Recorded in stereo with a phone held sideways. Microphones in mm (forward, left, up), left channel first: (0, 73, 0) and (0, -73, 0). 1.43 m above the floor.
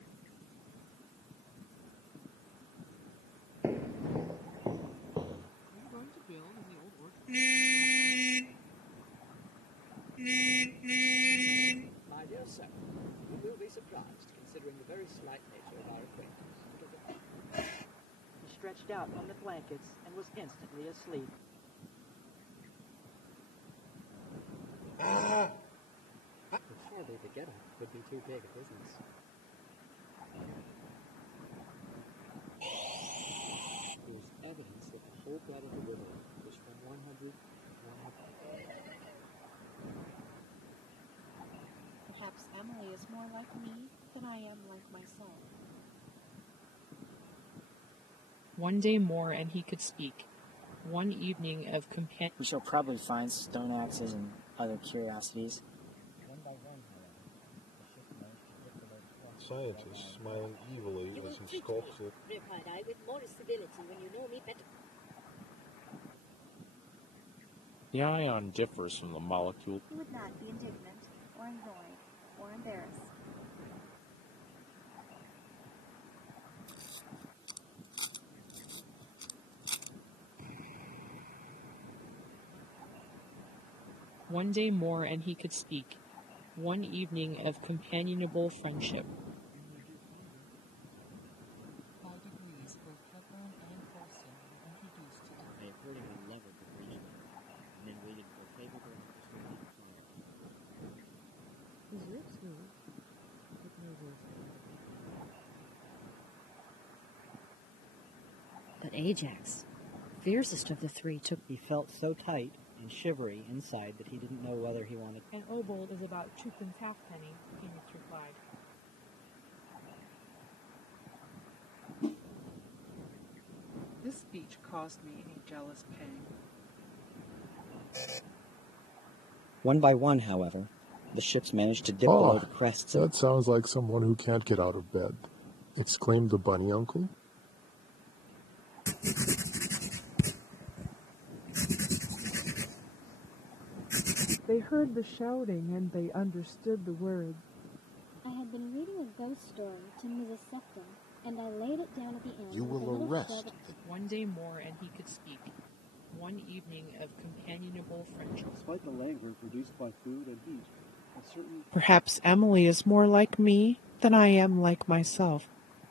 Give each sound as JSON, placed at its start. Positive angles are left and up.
{"t": 3.6, "sound": "footsteps", "side_deg": -20}
{"t": 5.7, "sound": "a man speaking", "side_deg": 45}
{"t": 7.3, "sound": "a car horn", "side_deg": -75}
{"t": 12.1, "sound": "a man speaking", "side_deg": 85}
{"t": 17.1, "sound": "a cupboard door", "side_deg": 85}
{"t": 18.4, "sound": "a man speaking", "side_deg": 10}
{"t": 25.0, "sound": "a scream", "side_deg": 80}
{"t": 26.7, "sound": "a man speaking", "side_deg": -80}
{"t": 32.6, "sound": "sawing", "side_deg": -65}
{"t": 34.1, "sound": "a man speaking", "side_deg": -50}
{"t": 38.2, "sound": "laughter", "side_deg": -80}
{"t": 42.1, "sound": "a woman speaking", "side_deg": -40}
{"t": 48.6, "sound": "a woman speaking", "side_deg": -60}
{"t": 52.4, "sound": "a man speaking", "side_deg": -35}
{"t": 56.3, "sound": "a man speaking", "side_deg": 65}
{"t": 59.4, "sound": "a man speaking", "side_deg": 45}
{"t": 61.1, "sound": "a woman speaking", "side_deg": 60}
{"t": 67.9, "sound": "a man speaking", "side_deg": 50}
{"t": 69.9, "sound": "a woman speaking", "side_deg": -20}
{"t": 76.7, "sound": "a camera shutter", "side_deg": 30}
{"t": 80.4, "sound": "an explosion", "side_deg": -75}
{"t": 84.3, "sound": "a woman speaking", "side_deg": -50}
{"t": 89.5, "sound": "a man speaking", "side_deg": -90}
{"t": 92.0, "sound": "a woman speaking", "side_deg": 40}
{"t": 95.6, "sound": "a man speaking", "side_deg": -60}
{"t": 101.9, "sound": "a woman speaking", "side_deg": -90}
{"t": 108.8, "sound": "a woman speaking", "side_deg": 65}
{"t": 111.5, "sound": "a man speaking", "side_deg": -55}
{"t": 115.3, "sound": "a woman speaking", "side_deg": 55}
{"t": 122.0, "sound": "a whoosh", "side_deg": 55}
{"t": 124.0, "sound": "a woman speaking", "side_deg": 5}
{"t": 127.9, "sound": "a buzzer", "side_deg": 20}
{"t": 129.6, "sound": "a man speaking", "side_deg": -45}
{"t": 132.1, "sound": "a man speaking", "side_deg": -35}
{"t": 138.9, "sound": "writing", "side_deg": 20}
{"t": 144.5, "sound": "a woman speaking", "side_deg": 20}
{"t": 148.2, "sound": "a woman speaking", "side_deg": 40}
{"t": 152.5, "sound": "a man speaking", "side_deg": 30}
{"t": 153.8, "sound": "a woman speaking", "side_deg": 65}
{"t": 158.5, "sound": "a man speaking", "side_deg": 55}
{"t": 161.7, "sound": "a woman speaking", "side_deg": 55}